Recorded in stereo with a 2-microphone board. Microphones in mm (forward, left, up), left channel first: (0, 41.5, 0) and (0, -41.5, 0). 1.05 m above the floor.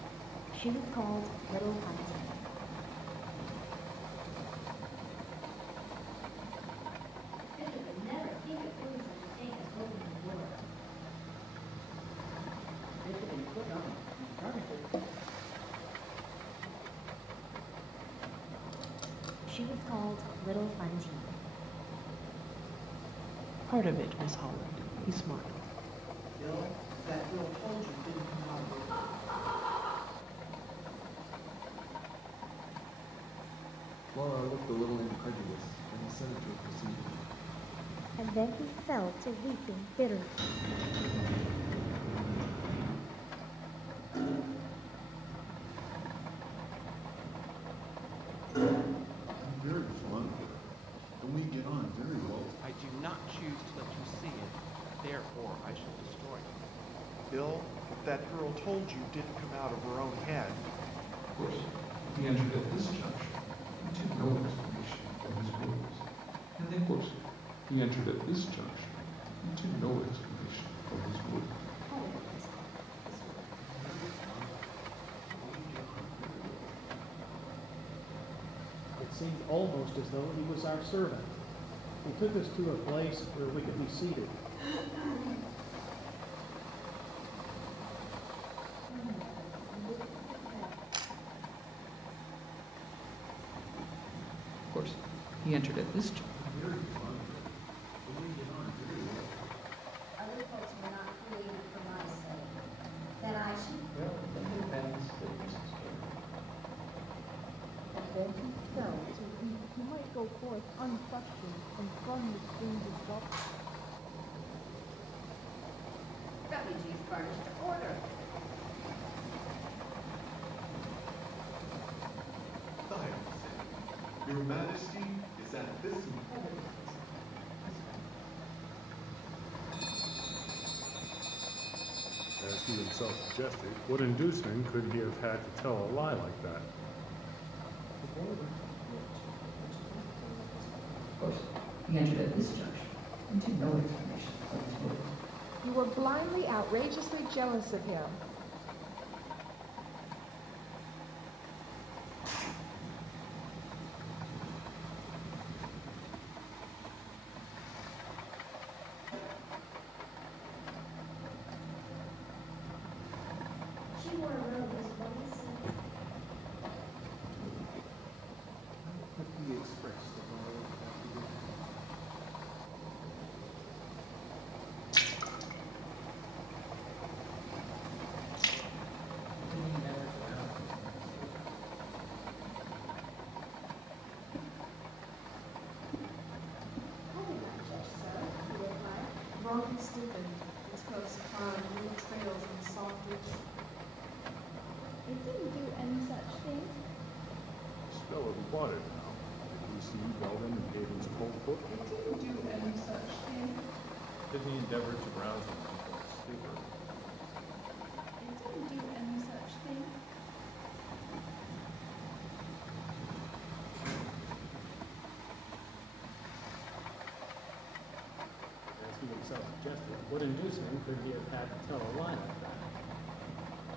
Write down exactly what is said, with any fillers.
She was called Little Hunter. Bishop would never think of doing such a thing as opening the door. Bishop is so dumb in the affirmative. She was called Little Funty. Part of it, Miss Holland. He smiled. Bill, that Bill told you didn't come out of the... Laura looked a little incredulous, and the senator proceeded. And then he fell to weeping bitterly. I'm very fond of her, and we get on very well. I do not choose to let you see it, therefore I shall destroy it. Bill, that girl told you didn't come out of her own head. Of course, if he entered at this juncture, he took no explanation for his words. And of course, if he entered at this juncture, he took no explanation for his words. Part of it, Miss Holland. He smiled. I'm very fond of her, and we get on very well together. It seemed almost as though he was our servant. He took us to a place where we could be seated. Conrad lifted his head. Of course, he entered at this juncture. I'm very fond of her, and we get on very well together. Other folks were not created for my sake. That I should... Well, don't get mad and stick, Missus Carey. And then he fell to weep. He might go forth unquestioned and from the stranger's gulf. Refugees furnished to order. Silence, say. Your Majesty is at this... Part of it, Miss Holland. He smiled. As he himself suggested, what inducement could he have had to tell a lie like that? The boy went on to gloat, which the cafeteria discovered. Of course, he entered at this juncture and took no explanation for his words. You were blindly, outrageously jealous of him. She wore a robe as white as snow. How could he express the glad and happy return? Could he endeavor to rouse them from their sleep? I do not judge so, he replied. Robin stiffened, its cuffs plowing little trails in the soft rich... It didn't do any such thing. Estella, who bought it now, did he see Belden and Haven's cold book? It didn't do any such thing. Could he endeavor to rouse the man from his stupor? It didn't do any such thing. As he himself suggested, what inducement could he have had to tell a lie like that?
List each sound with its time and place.
0.5 s a woman speaking: 15° left (ahead or behind), 1.0 m; by 2.5 s 70° left (ahead or behind), 1.3 m
7.4 s a woman speaking: centre (ahead or behind), 7.5 m
13.0 s a man speaking: 10° right (ahead or behind), 1.5 m
14.9 s dripping: 70° left (ahead or behind), 0.7 m
19.5 s a woman speaking: 5° right (ahead or behind), 1.1 m
23.7 s a woman speaking: 10° right (ahead or behind), 0.8 m
26.4 s a man speaking: 5° right (ahead or behind), 3 m
28.9 s laughter: 10° left (ahead or behind), 4.5 m
34.1 s a man speaking: 55° left (ahead or behind), 1.2 m
38.2 s a woman speaking: 35° left (ahead or behind), 0.6 m
40.4 s a bell: 45° right (ahead or behind), 4.5 m
44.1 s hammering: 45° left (ahead or behind), 2.5 m
49.4 s a man speaking: 80° right, 1.6 m
52.6 s a woman speaking: 10° right (ahead or behind), 0.6 m
57.3 s a man speaking: 10° right (ahead or behind), 0.9 m
61.4 s a man speaking: centre (ahead or behind), 7.5 m
66.9 s a man speaking: 70° left (ahead or behind), 1.6 m
71.9 s a woman speaking: 45° right (ahead or behind), 3 m
73.6 s a man speaking: 5° right (ahead or behind), 4.5 m
79.0 s a man speaking: 65° left (ahead or behind), 0.8 m
84.5 s throat clearing: 15° right (ahead or behind), 6.5 m
88.9 s a woman speaking: centre (ahead or behind), 5 m
90.9 s a camera shutter: 60° right (ahead or behind), 0.6 m
94.7 s a man speaking: centre (ahead or behind), 1.0 m
96.3 s a man speaking: 25° right (ahead or behind), 3 m
100.2 s a woman speaking: 35° right (ahead or behind), 5 m
103.9 s a man speaking: 15° left (ahead or behind), 4 m
107.9 s a woman speaking: 60° right (ahead or behind), 1.6 m
109.8 s a woman speaking: 50° left (ahead or behind), 0.5 m
113.3 s a clap: 35° right (ahead or behind), 6 m
116.5 s a woman speaking: 5° right (ahead or behind), 2 m
122.9 s a man speaking: 15° left (ahead or behind), 3 m
126.3 s a woman speaking: 45° right (ahead or behind), 3.5 m
129.7 s a bell: 80° left, 0.5 m
132.4 s a man speaking: 35° left (ahead or behind), 0.8 m
138.0 s a man speaking: 65° left (ahead or behind), 1.4 m
141.2 s a man speaking: 30° right (ahead or behind), 6.5 m
145.6 s a woman speaking: 60° right (ahead or behind), 0.8 m
152.2 s a dropped coin: 20° left (ahead or behind), 5.5 m
159.1 s a snare drum: 25° right (ahead or behind), 6.5 m
163.9 s a woman speaking: 5° right (ahead or behind), 4 m
165.6 s a bird: 25° left (ahead or behind), 0.9 m
168.8 s a man speaking: 30° right (ahead or behind), 1.1 m
174.9 s a splash: 55° left (ahead or behind), 0.8 m
179.5 s a man speaking: 5° right (ahead or behind), 4 m
184.3 s a whoosh: 35° left (ahead or behind), 0.9 m
187.1 s a woman speaking: 70° right (ahead or behind), 2.5 m
189.3 s a woman speaking: 40° right (ahead or behind), 2 m
193.2 s tearing paper: 55° left (ahead or behind), 2.5 m
195.1 s a woman speaking: 10° right (ahead or behind), 0.9 m
197.9 s a man speaking: 55° left (ahead or behind), 0.9 m
201.7 s a woman speaking: 5° right (ahead or behind), 6 m
204.3 s a man speaking: 25° left (ahead or behind), 1.2 m
208.2 s a woman speaking: 5° right (ahead or behind), 1.9 m
213.7 s a door slam: 20° right (ahead or behind), 5.5 m
218.8 s a man speaking: 65° left (ahead or behind), 1.4 m